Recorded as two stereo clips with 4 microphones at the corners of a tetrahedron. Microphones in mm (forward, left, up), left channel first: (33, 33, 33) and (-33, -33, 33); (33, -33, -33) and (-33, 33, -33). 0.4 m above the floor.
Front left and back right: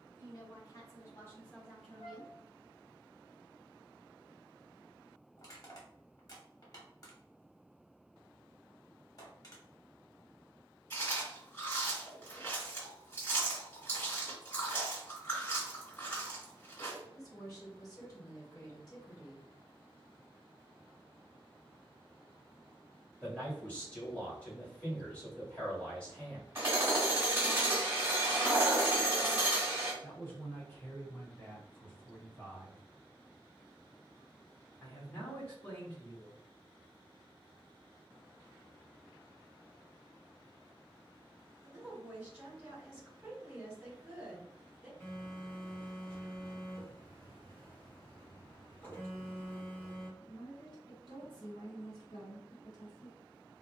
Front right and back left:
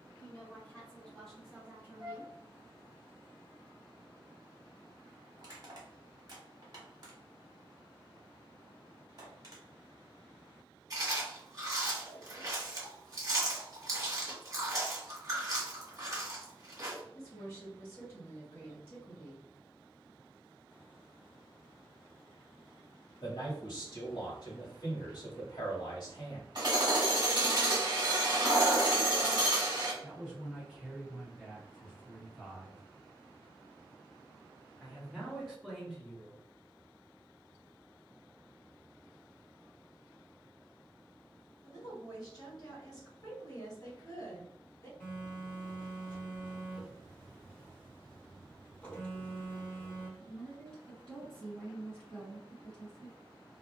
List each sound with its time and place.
0.2 s a woman speaking: 15° left, 1.5 m; by 2.3 s 160° left, 1.1 m
2.0 s a flute: 20° right, 1.0 m
5.4 s crushing: 95° left, 1.0 m
10.9 s chewing: 100° left, 1.6 m
17.1 s a woman speaking: 10° left, 1.8 m
23.2 s a man speaking: 25° right, 1.4 m
26.6 s hammering: 165° left, 1.1 m
30.0 s a man speaking: 60° left, 1.6 m
34.8 s a man speaking: 40° left, 0.9 m
41.6 s a woman speaking: 60° right, 1.5 m
45.0 s a phone buzzing: 5° left, 1.2 m
50.2 s a woman speaking: 30° left, 1.5 m